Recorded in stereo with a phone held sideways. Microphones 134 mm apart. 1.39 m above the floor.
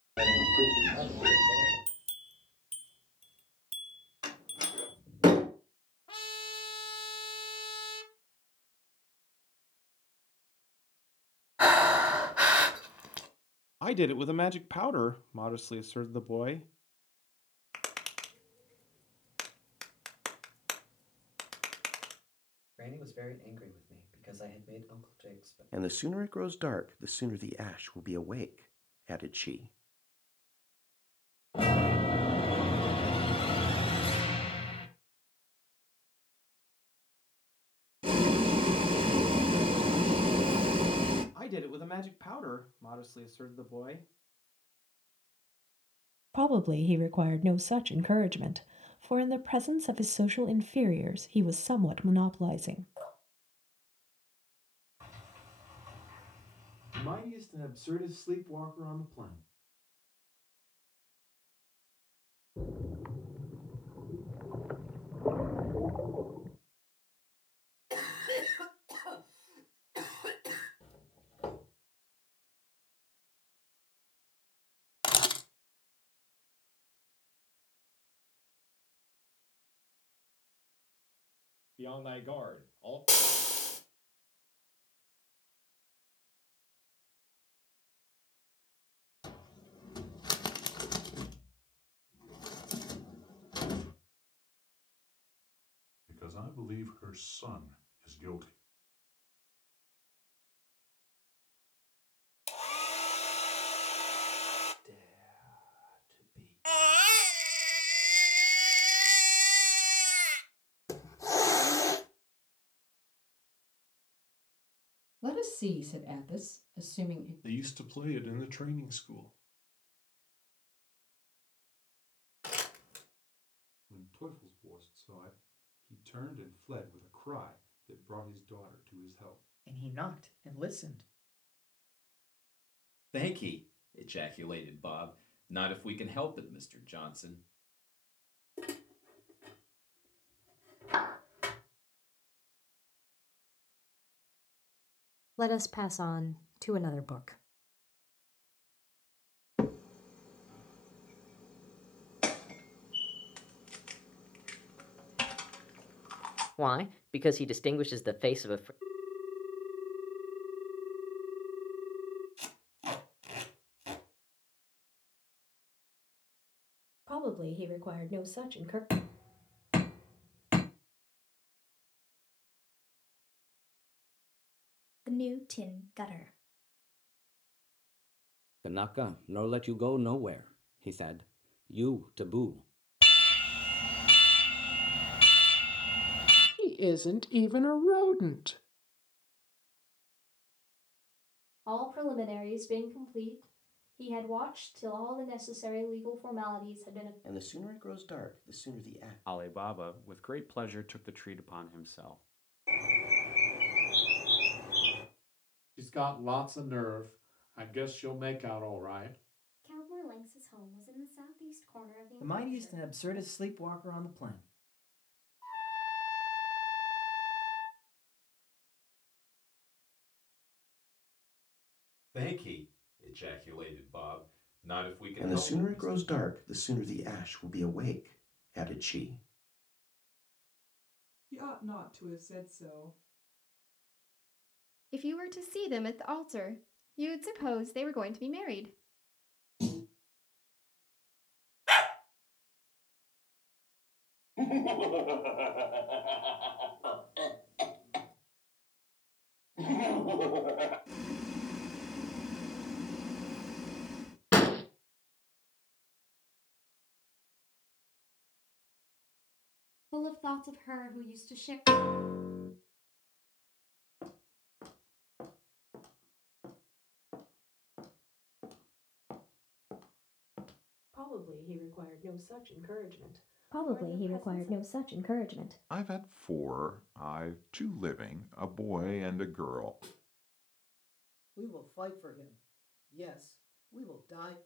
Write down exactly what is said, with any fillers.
I did it with a magic powder, modestly asserted the boy. Granny was very angry with me because I had made Uncle Jake spend. And the sooner it grows dark, the sooner the ash will be awake, added she. I did it with a magic powder, modestly asserted the boy. Probably he required no such encouragement, for in the presence of his social inferiors he was somewhat monopolizing. The mightiest and absurdest sleepwalker on the planet. Be on thy guard. All. Because I believe her son is guilty. Let us see, said Athos, assuming it... They used to play it in the training school. When Teufelsbürst saw it, he turned and fled with a cry that brought his daughter to his help. And he knocked and listened. Thank ye, ejaculated Bob. Not if we can help it, Mister Johnson. Let us pass on to another book. Why? Because he distinguishes the face of a... Fr- Probably he required no such encouragement. The New Tin Gutter. Kanaka, nor let you go nowhere, he said. You, Taboo. He isn't even a rodent. All preliminaries being complete, he had watched till all the necessary legal formalities had been... And the sooner it grows dark, the sooner the act... Ali Baba, with great pleasure, took the treat upon himself. She's got lots of nerve. I guess she'll make out all right. Count Marlanx's home was in the southeast corner of the... The mightiest and absurdest sleepwalker on the planet. Thank ye, ejaculated Bob. Not if we can... And the sooner it grows dark, the sooner the ash will be awake, added she. He ought not to have said so. If you were to see them at the altar, you'd suppose they were going to be married. Full of thoughts of her who used to share... Probably he required no such encouragement. Probably he required no such encouragement. I've had four. I've two living, a boy and a girl. We will fight for him. Yes, we will die.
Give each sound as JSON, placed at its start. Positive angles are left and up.
{"t": 0.2, "sound": "a scream", "side_deg": -5, "distance_m": 3.5}
{"t": 1.9, "sound": "a bell", "side_deg": -50, "distance_m": 1.1}
{"t": 4.2, "sound": "a door slam", "side_deg": -35, "distance_m": 3.0}
{"t": 6.1, "sound": "a trumpet", "side_deg": 40, "distance_m": 1.3}
{"t": 11.6, "sound": "breathing", "side_deg": -10, "distance_m": 1.2}
{"t": 13.8, "sound": "a man speaking", "side_deg": 55, "distance_m": 0.5}
{"t": 17.7, "sound": "tapping", "side_deg": 0, "distance_m": 1.2}
{"t": 22.8, "sound": "a man speaking", "side_deg": -30, "distance_m": 4.5}
{"t": 25.7, "sound": "a man speaking", "side_deg": -15, "distance_m": 0.5}
{"t": 31.5, "sound": "a chime", "side_deg": 40, "distance_m": 2.5}
{"t": 38.0, "sound": "boiling", "side_deg": -40, "distance_m": 1.4}
{"t": 41.4, "sound": "a man speaking", "side_deg": 30, "distance_m": 1.7}
{"t": 46.3, "sound": "a woman speaking", "side_deg": -55, "distance_m": 0.6}
{"t": 53.0, "sound": "dripping", "side_deg": -35, "distance_m": 4.0}
{"t": 55.0, "sound": "a sliding door", "side_deg": -25, "distance_m": 5.0}
{"t": 57.0, "sound": "a man speaking", "side_deg": -10, "distance_m": 3.0}
{"t": 62.6, "sound": "a splash", "side_deg": -5, "distance_m": 0.5}
{"t": 67.9, "sound": "a cough", "side_deg": -30, "distance_m": 2.0}
{"t": 70.8, "sound": "a doorbell", "side_deg": 60, "distance_m": 2.5}
{"t": 75.0, "sound": "a camera shutter", "side_deg": 35, "distance_m": 0.8}
{"t": 81.8, "sound": "a man speaking", "side_deg": 50, "distance_m": 1.8}
{"t": 83.1, "sound": "frying", "side_deg": 60, "distance_m": 3.0}
{"t": 89.2, "sound": "a cupboard door", "side_deg": 35, "distance_m": 0.8}
{"t": 96.1, "sound": "a man speaking", "side_deg": -25, "distance_m": 4.5}
{"t": 102.5, "sound": "a hair dryer", "side_deg": 50, "distance_m": 0.7}
{"t": 104.8, "sound": "whispering", "side_deg": -20, "distance_m": 4.5}
{"t": 106.7, "sound": "a baby crying", "side_deg": -75, "distance_m": 0.7}
{"t": 110.9, "sound": "a hiss", "side_deg": 25, "distance_m": 0.7}
{"t": 115.2, "sound": "a woman speaking", "side_deg": -40, "distance_m": 2.5}
{"t": 117.4, "sound": "a man speaking", "side_deg": 85, "distance_m": 1.6}
{"t": 122.4, "sound": "crumpling", "side_deg": -15, "distance_m": 5.0}
{"t": 123.9, "sound": "a man speaking", "side_deg": -45, "distance_m": 4.0}
{"t": 129.7, "sound": "a man speaking", "side_deg": -5, "distance_m": 2.0}
{"t": 133.1, "sound": "a man speaking", "side_deg": 80, "distance_m": 1.9}
{"t": 138.6, "sound": "dishes clattering", "side_deg": -15, "distance_m": 2.0}
{"t": 140.9, "sound": "a clap", "side_deg": -25, "distance_m": 1.2}
{"t": 145.4, "sound": "a woman speaking", "side_deg": 25, "distance_m": 0.7}
{"t": 149.6, "sound": "a crack", "side_deg": 5, "distance_m": 1.2}
{"t": 156.6, "sound": "a man speaking", "side_deg": 10, "distance_m": 0.6}
{"t": 158.8, "sound": "a ringtone", "side_deg": 55, "distance_m": 2.5}
{"t": 162.4, "sound": "tape being pulled", "side_deg": -50, "distance_m": 1.8}
{"t": 167.1, "sound": "a woman speaking", "side_deg": -35, "distance_m": 2.0}
{"t": 168.9, "sound": "hammering", "side_deg": -15, "distance_m": 3.5}
{"t": 175.1, "sound": "a woman speaking", "side_deg": 0, "distance_m": 2.0}
{"t": 178.6, "sound": "a man speaking", "side_deg": -50, "distance_m": 0.6}
{"t": 183.0, "sound": "an alarm", "side_deg": 40, "distance_m": 3.0}
{"t": 186.6, "sound": "a woman speaking", "side_deg": 35, "distance_m": 0.6}
{"t": 191.7, "sound": "a woman speaking", "side_deg": -25, "distance_m": 3.5}
{"t": 197.2, "sound": "a man speaking", "side_deg": 45, "distance_m": 2.5}
{"t": 199.3, "sound": "a man speaking", "side_deg": 15, "distance_m": 0.9}
{"t": 202.7, "sound": "a bird", "side_deg": -20, "distance_m": 4.5}
{"t": 205.8, "sound": "a man speaking", "side_deg": -10, "distance_m": 3.0}
{"t": 209.6, "sound": "a woman speaking", "side_deg": -15, "distance_m": 4.5}
{"t": 212.2, "sound": "a man speaking", "side_deg": 80, "distance_m": 1.9}
{"t": 215.4, "sound": "a trumpet", "side_deg": 30, "distance_m": 1.3}
{"t": 222.1, "sound": "a man speaking", "side_deg": -30, "distance_m": 5.0}
{"t": 225.2, "sound": "a man speaking", "side_deg": 20, "distance_m": 2.0}
{"t": 231.3, "sound": "a woman speaking", "side_deg": -45, "distance_m": 3.5}
{"t": 234.9, "sound": "a woman speaking", "side_deg": -5, "distance_m": 1.4}
{"t": 239.6, "sound": "a snare drum", "side_deg": -45, "distance_m": 5.0}
{"t": 241.7, "sound": "a dog barking", "side_deg": 0, "distance_m": 1.6}
{"t": 244.4, "sound": "laughter", "side_deg": 80, "distance_m": 1.9}
{"t": 250.9, "sound": "boiling", "side_deg": 0, "distance_m": 0.8}
{"t": 254.3, "sound": "an explosion", "side_deg": 20, "distance_m": 1.6}
{"t": 259.9, "sound": "a woman speaking", "side_deg": 80, "distance_m": 3.5}
{"t": 261.7, "sound": "a piano", "side_deg": 35, "distance_m": 1.5}
{"t": 264.0, "sound": "footsteps", "side_deg": -15, "distance_m": 4.0}
{"t": 270.9, "sound": "a woman speaking", "side_deg": -25, "distance_m": 5.0}
{"t": 273.5, "sound": "a woman speaking", "side_deg": 20, "distance_m": 1.0}
{"t": 275.7, "sound": "a man speaking", "side_deg": -10, "distance_m": 0.6}
{"t": 279.8, "sound": "a snare drum", "side_deg": -35, "distance_m": 5.0}
{"t": 281.4, "sound": "a man speaking", "side_deg": 45, "distance_m": 2.5}